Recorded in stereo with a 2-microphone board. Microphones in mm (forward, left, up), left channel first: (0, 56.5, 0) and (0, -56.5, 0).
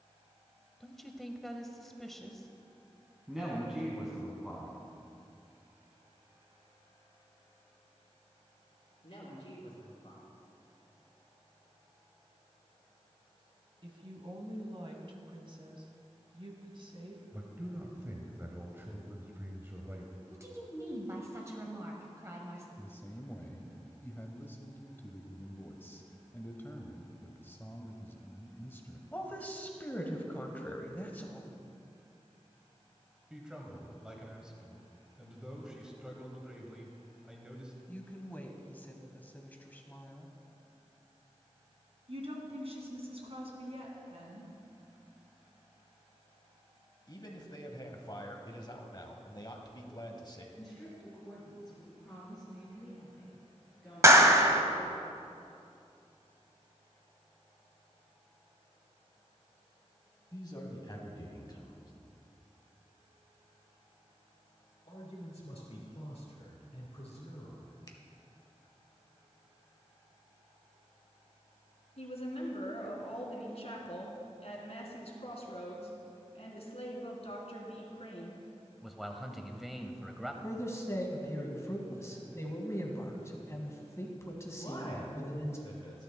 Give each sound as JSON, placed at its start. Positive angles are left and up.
{"t": 0.8, "sound": "a woman speaking", "side_deg": 0, "distance_m": 0.9}
{"t": 3.3, "sound": "a woman speaking", "side_deg": -5, "distance_m": 1.8}
{"t": 9.0, "sound": "a woman speaking", "side_deg": 65, "distance_m": 3.5}
{"t": 13.8, "sound": "a woman speaking", "side_deg": -50, "distance_m": 1.8}
{"t": 17.3, "sound": "a man speaking", "side_deg": -20, "distance_m": 1.2}
{"t": 20.3, "sound": "a woman speaking", "side_deg": -25, "distance_m": 1.4}
{"t": 22.8, "sound": "a man speaking", "side_deg": 20, "distance_m": 1.1}
{"t": 29.1, "sound": "a woman speaking", "side_deg": 15, "distance_m": 1.1}
{"t": 33.3, "sound": "a man speaking", "side_deg": -5, "distance_m": 1.7}
{"t": 37.9, "sound": "a woman speaking", "side_deg": 15, "distance_m": 1.4}
{"t": 42.1, "sound": "a woman speaking", "side_deg": -60, "distance_m": 2.5}
{"t": 47.1, "sound": "a man speaking", "side_deg": 35, "distance_m": 1.3}
{"t": 50.5, "sound": "a woman speaking", "side_deg": 0, "distance_m": 5.0}
{"t": 54.0, "sound": "a clap", "side_deg": -25, "distance_m": 1.0}
{"t": 60.3, "sound": "a man speaking", "side_deg": 35, "distance_m": 1.8}
{"t": 64.9, "sound": "a man speaking", "side_deg": 60, "distance_m": 3.5}
{"t": 67.9, "sound": "a finger snap", "side_deg": 35, "distance_m": 1.2}
{"t": 72.0, "sound": "a woman speaking", "side_deg": 65, "distance_m": 2.5}
{"t": 78.8, "sound": "a man speaking", "side_deg": 0, "distance_m": 1.0}
{"t": 80.4, "sound": "a man speaking", "side_deg": 25, "distance_m": 1.7}
{"t": 84.6, "sound": "a man speaking", "side_deg": 40, "distance_m": 2.5}